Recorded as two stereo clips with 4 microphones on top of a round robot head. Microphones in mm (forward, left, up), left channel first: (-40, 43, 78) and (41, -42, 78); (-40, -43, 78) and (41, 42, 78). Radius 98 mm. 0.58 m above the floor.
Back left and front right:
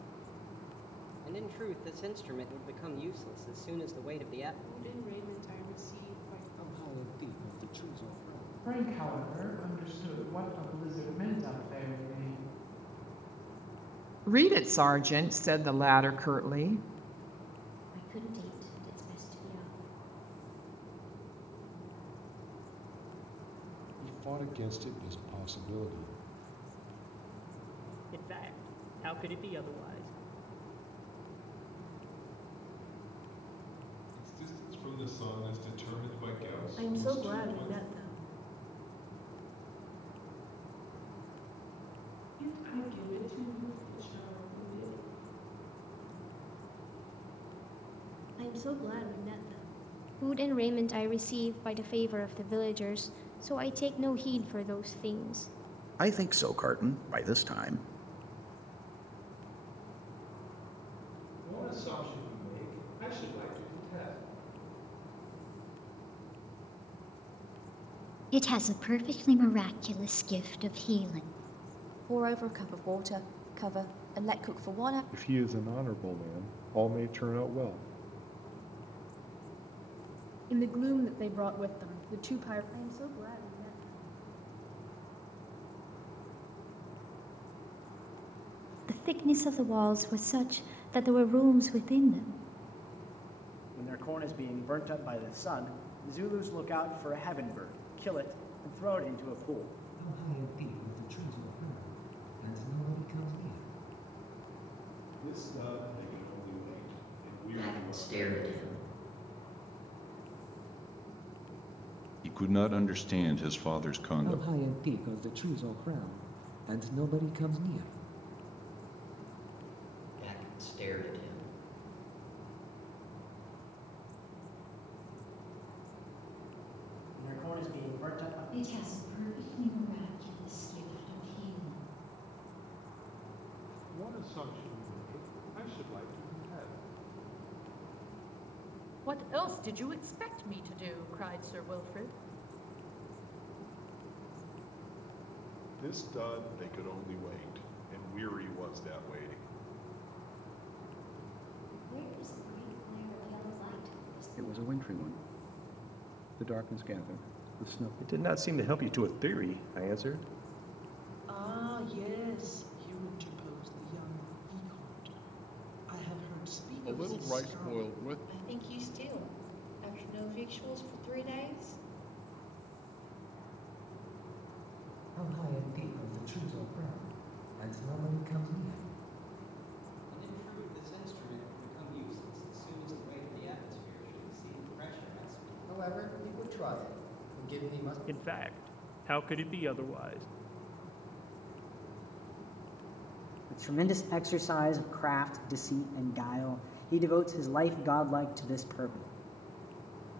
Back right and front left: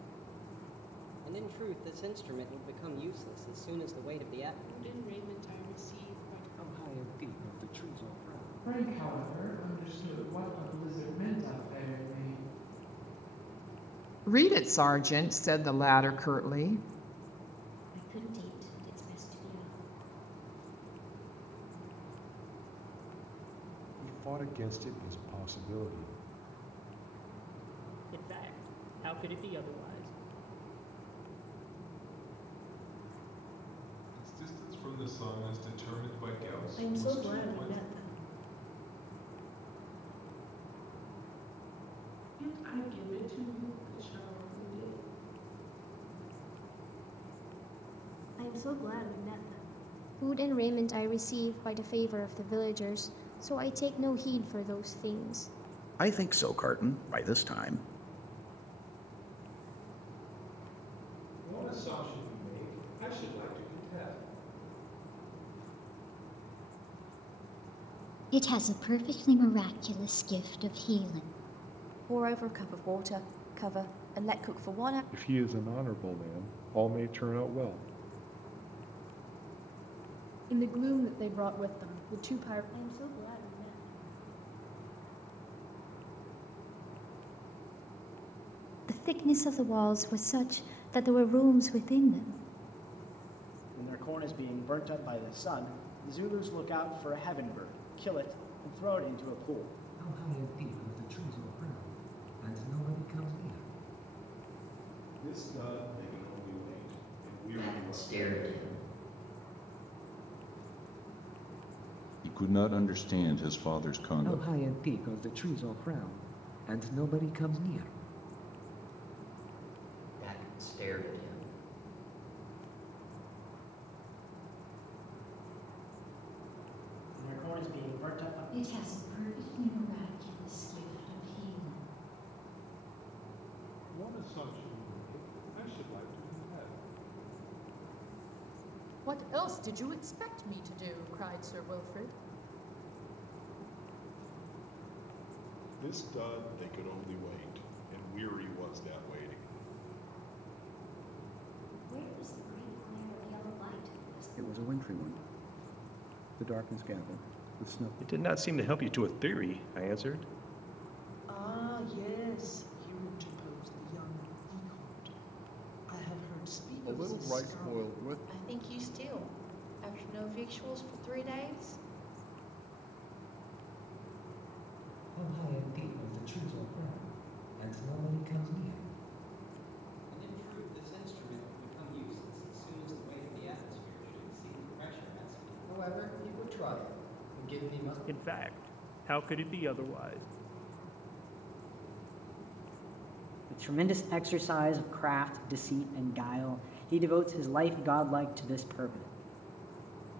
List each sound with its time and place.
1.2 s a man speaking: 25° left, 0.9 m
4.6 s a woman speaking: 155° right, 2.5 m
6.6 s a man speaking: 155° left, 1.4 m
8.7 s a woman speaking: 140° right, 4 m
14.3 s a woman speaking: 95° right, 0.6 m
17.9 s a woman speaking: 150° right, 3 m
24.0 s a man speaking: 20° right, 1.2 m
28.1 s a man speaking: 15° left, 0.9 m
34.1 s a man speaking: 170° left, 5 m
36.8 s a woman speaking: 120° right, 2.5 m
42.4 s a woman speaking: 150° left, 6.5 m
48.4 s a woman speaking: 70° right, 1.7 m
50.2 s a woman speaking: 155° right, 0.7 m
56.0 s a man speaking: 85° right, 0.6 m
61.4 s a man speaking: 165° right, 10 m
68.3 s a woman speaking: 150° right, 0.8 m
72.1 s a woman speaking: 5° right, 0.8 m
75.1 s a man speaking: 10° right, 0.6 m
80.5 s a woman speaking: 5° left, 0.8 m
82.7 s a woman speaking: 105° right, 1.5 m
88.9 s a woman speaking: 95° right, 0.8 m
93.8 s a man speaking: 165° right, 1.2 m
100.0 s a man speaking: 150° left, 5.5 m
105.2 s a man speaking: straight behind, 5.5 m
107.5 s a man speaking: 135° right, 10 m
112.2 s a man speaking: 135° right, 0.6 m
114.2 s a man speaking: 55° right, 0.9 m
120.2 s a man speaking: 160° left, 3.5 m
127.1 s a man speaking: 165° right, 6 m
128.5 s a woman speaking: 175° left, 3.5 m
133.9 s a man speaking: 130° right, 1.6 m
139.1 s a woman speaking: 15° left, 1.3 m
145.8 s a man speaking: 150° right, 2 m
151.9 s a woman speaking: straight behind, 4.5 m
154.4 s a man speaking: 10° left, 0.7 m
158.0 s a man speaking: 50° right, 0.7 m
161.3 s a woman speaking: 85° right, 1.9 m
166.8 s a man speaking: 65° left, 0.6 m
168.3 s a woman speaking: 140° left, 2.0 m
175.2 s a man speaking: 110° right, 4 m
180.1 s a man speaking: 170° right, 4.5 m
185.7 s a man speaking: 165° right, 3.5 m
188.1 s a man speaking: 170° right, 0.6 m
193.5 s a man speaking: 105° left, 0.8 m